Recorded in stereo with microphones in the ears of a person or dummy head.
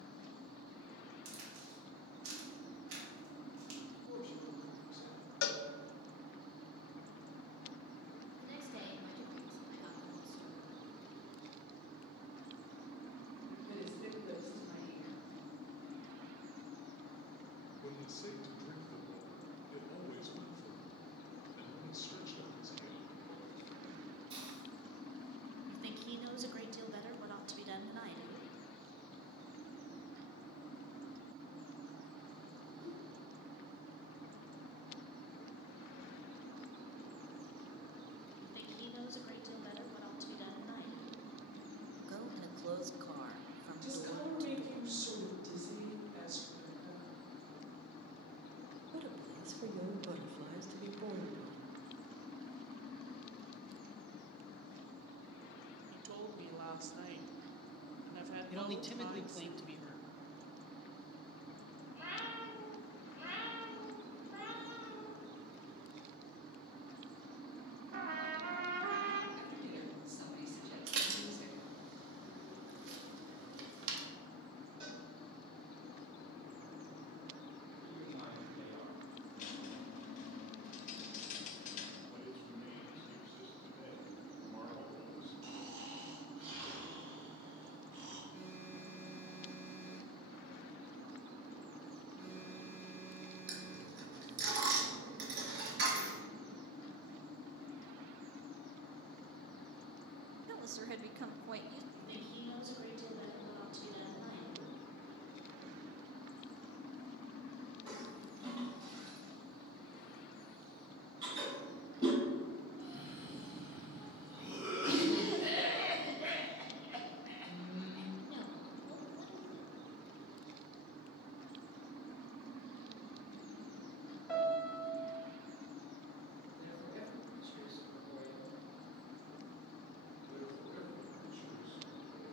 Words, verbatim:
When he said to drink the water, it always went for him, and when he stretched out his hand, you think he knows a great deal better what ought to be done than I do? You think he knows a great deal better what ought to be done than I do? Go in a closed car from Does door color to make door. You sort of dizzy as what a place for young butterflies to be born upon. He told me last night, and I've had it only timidly claimed to be her. Somebody suggested music. Sir had become quite used to think he knows a great deal better what ought to be done than I do.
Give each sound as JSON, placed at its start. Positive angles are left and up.
{"t": 1.2, "sound": "a crack", "side_deg": -80, "distance_m": 3.5}
{"t": 3.9, "sound": "a man speaking", "side_deg": 85, "distance_m": 1.4}
{"t": 5.4, "sound": "a cowbell", "side_deg": 80, "distance_m": 0.7}
{"t": 8.4, "sound": "a woman speaking", "side_deg": -55, "distance_m": 1.4}
{"t": 13.5, "sound": "a woman speaking", "side_deg": -65, "distance_m": 4.0}
{"t": 17.8, "sound": "a man speaking", "side_deg": 15, "distance_m": 1.5}
{"t": 24.3, "sound": "a hiss", "side_deg": -35, "distance_m": 2.0}
{"t": 25.7, "sound": "a woman speaking", "side_deg": -60, "distance_m": 0.8}
{"t": 32.6, "sound": "a whoosh", "side_deg": -15, "distance_m": 2.5}
{"t": 38.4, "sound": "a woman speaking", "side_deg": 10, "distance_m": 1.3}
{"t": 42.1, "sound": "a woman speaking", "side_deg": -65, "distance_m": 0.6}
{"t": 43.8, "sound": "a woman speaking", "side_deg": -65, "distance_m": 4.0}
{"t": 48.9, "sound": "a woman speaking", "side_deg": -35, "distance_m": 0.6}
{"t": 55.9, "sound": "a woman speaking", "side_deg": -85, "distance_m": 0.7}
{"t": 58.5, "sound": "a man speaking", "side_deg": -5, "distance_m": 0.8}
{"t": 61.9, "sound": "a cat meowing", "side_deg": -15, "distance_m": 2.5}
{"t": 67.9, "sound": "a trumpet", "side_deg": -55, "distance_m": 1.2}
{"t": 69.4, "sound": "a woman speaking", "side_deg": -60, "distance_m": 3.5}
{"t": 70.9, "sound": "dishes clattering", "side_deg": -75, "distance_m": 1.7}
{"t": 74.8, "sound": "a cowbell", "side_deg": -30, "distance_m": 4.0}
{"t": 77.7, "sound": "a man speaking", "side_deg": -30, "distance_m": 4.5}
{"t": 79.3, "sound": "a squeak", "side_deg": 40, "distance_m": 1.2}
{"t": 82.1, "sound": "a man speaking", "side_deg": -10, "distance_m": 2.0}
{"t": 85.4, "sound": "snoring", "side_deg": -80, "distance_m": 4.5}
{"t": 88.3, "sound": "a phone buzzing", "side_deg": -15, "distance_m": 3.0}
{"t": 93.5, "sound": "a dropped coin", "side_deg": -65, "distance_m": 3.0}
{"t": 100.5, "sound": "a woman speaking", "side_deg": -55, "distance_m": 0.6}
{"t": 101.9, "sound": "a woman speaking", "side_deg": -85, "distance_m": 3.5}
{"t": 107.9, "sound": "a toilet flushing", "side_deg": -30, "distance_m": 3.5}
{"t": 112.8, "sound": "a cough", "side_deg": -5, "distance_m": 1.1}
{"t": 118.2, "sound": "a woman speaking", "side_deg": 20, "distance_m": 1.9}
{"t": 124.3, "sound": "a piano", "side_deg": -5, "distance_m": 3.0}
{"t": 126.5, "sound": "a man speaking", "side_deg": -25, "distance_m": 4.0}
{"t": 130.2, "sound": "a man speaking", "side_deg": -45, "distance_m": 3.5}